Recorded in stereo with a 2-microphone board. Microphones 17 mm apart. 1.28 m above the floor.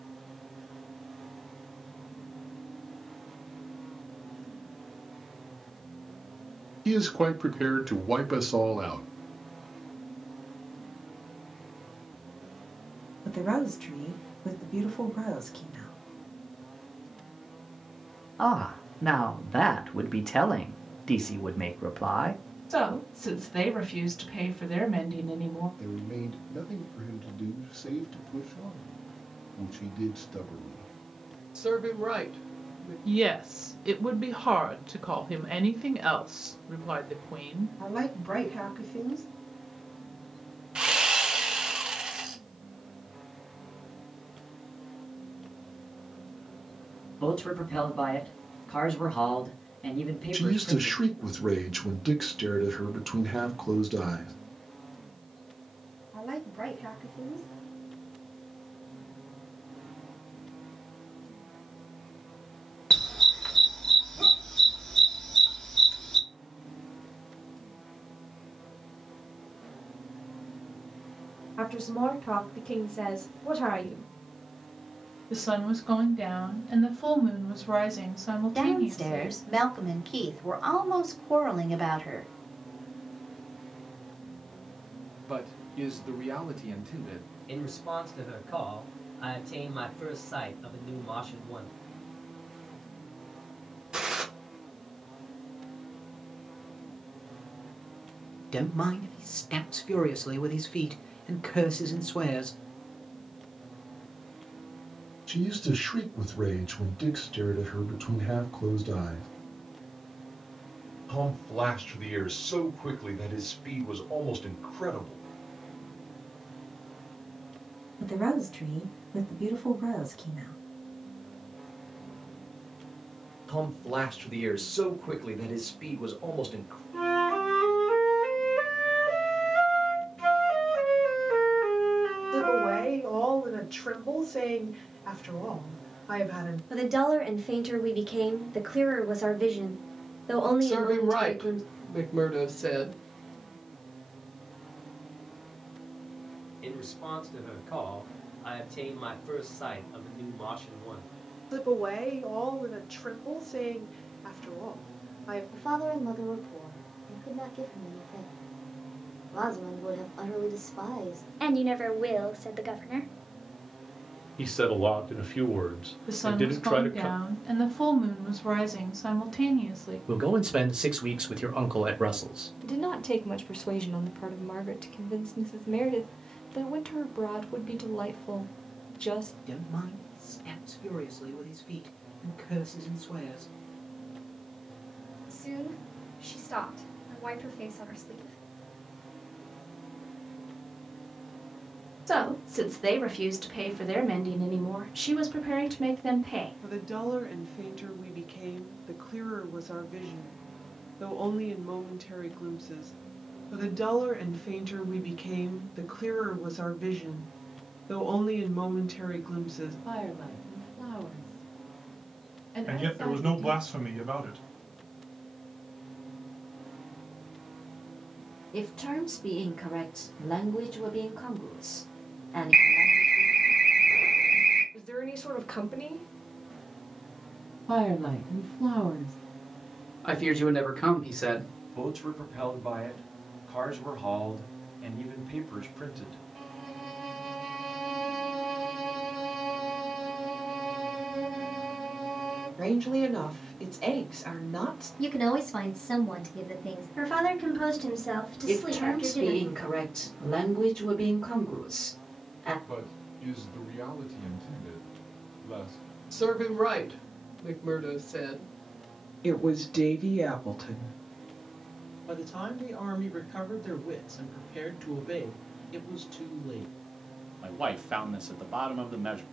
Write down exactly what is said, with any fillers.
He is quite prepared to wipe us all out. But the rose tree with the beautiful rose came out. Ah, now that would be telling, Disi would make reply. So, since they refused to pay for their mending anymore, there remained nothing for him to do save to push on, which he did stubbornly. Serve him right. Yes, it would be hard to call him anything else, replied the queen. I like bright, happy things. Boats were propelled by it, cars were hauled, and even papers... She used to shriek with rage when Dick stared at her between half-closed eyes. I like bright, happy things. After some more talk, the king says, "What are you?" The sun was going down, and the full moon was rising simultaneously. Downstairs, Malcolm and Keith were almost quarreling about her. But is the reality intended? In response to her call, I obtained my first sight of a new Martian woman. Don't mind if he stamps furiously with his feet and curses and swears. She used to shriek with rage when Dick stared at her between half-closed eyes. Tom flashed through the air so quickly that his speed was almost incredible. But the rose tree with the beautiful rose came out. Tom flashed through the air so quickly that his speed was almost incredible. Away, all in a tremble, saying, "After all, I have had an..." But the duller and fainter we became, the clearer was our vision, though only... Serve him right, McMurdo said. In response to her call, I obtained my first sight of a new Martian woman. Slip away, all in a tremble, saying, "After all, I have..." Her father and mother were poor, and could not give him anything. Rosamond would have utterly despised. "And you never will," said the governor. He said a lot in a few words. The sun was going down, and the full moon was rising simultaneously. We'll go and spend six weeks with your uncle at Brussels. It did not take much persuasion on the part of Margaret to convince Missus Meredith that a winter abroad would be delightful. Just... Don't mind. Stamps furiously with his feet and curses and swears. Soon, she stopped and wiped her face on her sleeve. So, since they refused to pay for their mending anymore, she was preparing to make them pay. For the duller and fainter we became, the clearer was our vision, though only in momentary glimpses. For the duller and fainter we became, the clearer was our vision, though only in momentary glimpses. Firelight and flowers. And, and yet there was no blasphemy about it. If terms be incorrect, language will be incongruous. And if language be... Is there any sort of company? Firelight and flowers. I feared you would never come, he said. Boats were propelled by it, cars were hauled, and even papers printed. Strangely enough, its eggs are not... You can always find someone to give the things. Her father composed himself to if sleep after dinner. If terms be incorrect, language will be incongruous. At but is the reality intended less? Serve him right, McMurdo said. It was Davy Appleton. By the time the army recovered their wits and prepared to obey, it was too late. My wife found this at the bottom of the measure.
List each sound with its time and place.
6.8 s a man speaking: 15° right (ahead or behind), 0.6 m
13.2 s a woman speaking: 40° left (ahead or behind), 1.1 m
18.4 s a man speaking: 30° left (ahead or behind), 0.5 m
22.7 s a woman speaking: 20° left (ahead or behind), 1.6 m
25.8 s a man speaking: 25° left (ahead or behind), 1.0 m
31.6 s a woman speaking: 75° right (ahead or behind), 0.6 m
33.0 s a woman speaking: 50° right (ahead or behind), 0.5 m
37.8 s a woman speaking: 15° left (ahead or behind), 1.6 m
40.8 s sawing: 80° right, 0.6 m
47.2 s a man speaking: 80° left, 1.2 m
50.3 s a man speaking: centre (ahead or behind), 0.8 m
56.1 s a woman speaking: 20° left (ahead or behind), 1.7 m
62.9 s a dog barking: 50° left (ahead or behind), 1.0 m
71.6 s a woman speaking: 75° left (ahead or behind), 1.4 m
75.3 s a woman speaking: 10° right (ahead or behind), 1.0 m
78.5 s a woman speaking: 15° left (ahead or behind), 0.7 m
85.3 s a man speaking: 40° right (ahead or behind), 0.6 m
87.5 s a man speaking: 15° left (ahead or behind), 1.7 m
93.9 s a gunshot: 55° right (ahead or behind), 0.7 m
98.5 s a man speaking: 85° left, 0.6 m
105.3 s a man speaking: 25° left (ahead or behind), 1.5 m
111.1 s a man speaking: 25° left (ahead or behind), 1.5 m
118.0 s a woman speaking: 5° left (ahead or behind), 1.3 m
123.5 s a man speaking: 5° left (ahead or behind), 1.0 m
126.9 s a flute: 35° left (ahead or behind), 1.5 m
132.3 s a woman speaking: 20° left (ahead or behind), 1.3 m
136.7 s a woman speaking: 20° right (ahead or behind), 0.8 m
140.6 s a woman speaking: 20° left (ahead or behind), 1.0 m
146.6 s a man speaking: 75° left (ahead or behind), 1.3 m
151.5 s a woman speaking: 15° left (ahead or behind), 0.6 m
155.5 s a woman speaking: 25° left (ahead or behind), 0.6 m
161.4 s a woman speaking: 15° right (ahead or behind), 0.6 m
164.4 s a man speaking: 55° left (ahead or behind), 0.7 m
166.1 s a woman speaking: 20° left (ahead or behind), 0.8 m
170.1 s a man speaking: 70° right (ahead or behind), 0.6 m
172.6 s a woman speaking: 75° left (ahead or behind), 0.6 m
179.5 s a man speaking: 70° left (ahead or behind), 1.4 m
185.3 s a woman speaking: 35° left (ahead or behind), 1.3 m
192.1 s a woman speaking: centre (ahead or behind), 0.9 m
196.6 s a woman speaking: 25° right (ahead or behind), 0.5 m
203.5 s a woman speaking: 15° left (ahead or behind), 0.8 m
209.8 s a woman speaking: 65° left (ahead or behind), 1.1 m
212.7 s a man speaking: 70° right (ahead or behind), 1.0 m
218.5 s a woman speaking: 65° left (ahead or behind), 0.7 m
222.5 s an alarm: 45° right (ahead or behind), 0.7 m
224.7 s a woman speaking: 70° left (ahead or behind), 0.7 m
227.7 s a woman speaking: 20° left (ahead or behind), 1.7 m
230.0 s a man speaking: 50° left (ahead or behind), 0.8 m
231.8 s a man speaking: 25° right (ahead or behind), 1.1 m
236.3 s a violin: 20° right (ahead or behind), 1.3 m
242.6 s a woman speaking: 25° left (ahead or behind), 0.7 m
245.0 s a woman speaking: 80° left, 1.2 m
247.0 s a woman speaking: 25° left (ahead or behind), 1.2 m
248.5 s a woman speaking: 60° left (ahead or behind), 1.1 m
252.7 s a man speaking: 40° left (ahead or behind), 1.3 m
256.1 s a woman speaking: 15° left (ahead or behind), 1.3 m
259.2 s a woman speaking: 35° left (ahead or behind), 1.0 m
262.1 s a woman speaking: 35° left (ahead or behind), 1.5 m
267.4 s a man speaking: 60° right (ahead or behind), 0.6 m